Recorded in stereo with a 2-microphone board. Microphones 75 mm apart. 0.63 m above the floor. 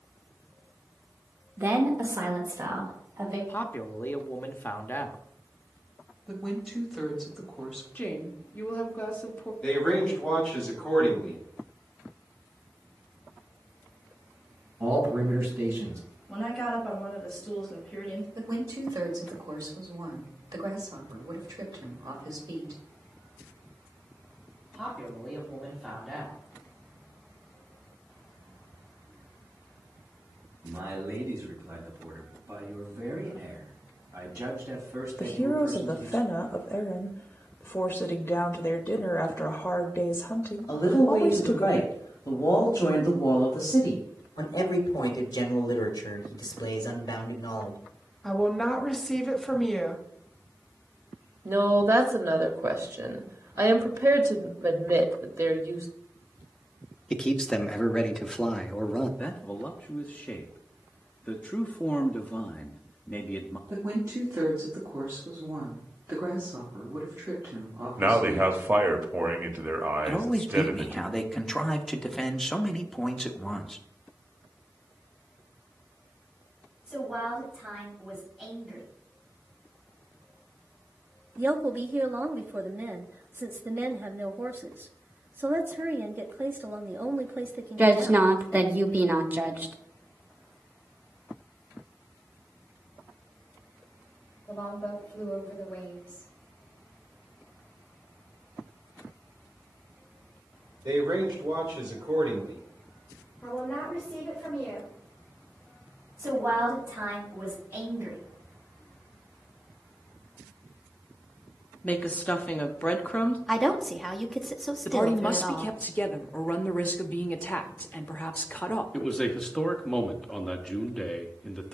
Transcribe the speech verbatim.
Then a silence fell. Very popularly, a woman found out. But when two-thirds of the course... Jane, you will have a glass of pork... They arranged watches accordingly. All perimeter stations. When I got up on one of the stools and peered in... But when two-thirds of the course was won, the grasshopper would have tripped him off his feet. Popularly, a woman found out. My ladies, replied the porter, by your very air, I judged at first... The heroes of the Fena of Erin, before sitting down to their dinner after a hard day's hunting... A little ways to right, the wall joined the wall of the city. On every point of general literature, he displays unbounded knowledge. I will not receive it from you. No, that's another question. I am prepared to admit that they're used... It keeps them ever ready to fly or run. That voluptuous shape, the true form divine, may be admired. But when two-thirds of the course was won, the grasshopper would have tripped him off. Now they have fire pouring into their eyes. It always beat me how they contrived to defend so many points at once. So Wild Thyme was angry. The elk will be here long before the men, since the men have no horses. So let's hurry and get placed along the only place they can get. Judge not, that you be not judged. The longboat flew over the waves. They arranged watches accordingly. I will not receive it from you. So Wild Thyme was angry. Make a stuffing of breadcrumbs? I don't see how you could sit so still. The party must be kept together or run the risk of being attacked and perhaps cut off. It was a historic moment on that June day in the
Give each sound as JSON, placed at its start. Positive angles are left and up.
{"t": 1.6, "sound": "a woman speaking", "side_deg": -35, "distance_m": 1.2}
{"t": 3.5, "sound": "a man speaking", "side_deg": 30, "distance_m": 0.7}
{"t": 6.3, "sound": "a woman speaking", "side_deg": 0, "distance_m": 3.0}
{"t": 8.0, "sound": "a woman speaking", "side_deg": 25, "distance_m": 1.3}
{"t": 9.6, "sound": "a man speaking", "side_deg": 10, "distance_m": 4.0}
{"t": 14.8, "sound": "a man speaking", "side_deg": -40, "distance_m": 4.5}
{"t": 16.3, "sound": "a woman speaking", "side_deg": 5, "distance_m": 3.5}
{"t": 18.4, "sound": "a woman speaking", "side_deg": -60, "distance_m": 2.0}
{"t": 24.7, "sound": "a man speaking", "side_deg": 0, "distance_m": 1.9}
{"t": 30.6, "sound": "a man speaking", "side_deg": -35, "distance_m": 4.5}
{"t": 35.2, "sound": "a woman speaking", "side_deg": 30, "distance_m": 0.7}
{"t": 40.7, "sound": "a woman speaking", "side_deg": 50, "distance_m": 1.2}
{"t": 44.4, "sound": "a man speaking", "side_deg": 65, "distance_m": 1.5}
{"t": 48.2, "sound": "a woman speaking", "side_deg": 5, "distance_m": 0.9}
{"t": 51.5, "sound": "a woman speaking", "side_deg": -40, "distance_m": 0.9}
{"t": 57.1, "sound": "a man speaking", "side_deg": 10, "distance_m": 0.8}
{"t": 59.2, "sound": "a man speaking", "side_deg": 20, "distance_m": 0.6}
{"t": 63.7, "sound": "a woman speaking", "side_deg": -35, "distance_m": 1.7}
{"t": 68.0, "sound": "a man speaking", "side_deg": -30, "distance_m": 0.9}
{"t": 70.1, "sound": "a man speaking", "side_deg": 5, "distance_m": 0.9}
{"t": 76.9, "sound": "a woman speaking", "side_deg": -10, "distance_m": 4.5}
{"t": 81.4, "sound": "a woman speaking", "side_deg": -30, "distance_m": 0.8}
{"t": 87.8, "sound": "a woman speaking", "side_deg": -25, "distance_m": 0.8}
{"t": 94.5, "sound": "a woman speaking", "side_deg": 20, "distance_m": 3.5}
{"t": 100.8, "sound": "a man speaking", "side_deg": -60, "distance_m": 2.0}
{"t": 103.4, "sound": "a woman speaking", "side_deg": 15, "distance_m": 3.0}
{"t": 106.2, "sound": "a woman speaking", "side_deg": -35, "distance_m": 4.0}
{"t": 111.8, "sound": "a woman speaking", "side_deg": 20, "distance_m": 0.6}
{"t": 113.5, "sound": "a woman speaking", "side_deg": 0, "distance_m": 0.7}
{"t": 114.8, "sound": "a woman speaking", "side_deg": 25, "distance_m": 0.6}
{"t": 118.9, "sound": "a man speaking", "side_deg": 10, "distance_m": 0.8}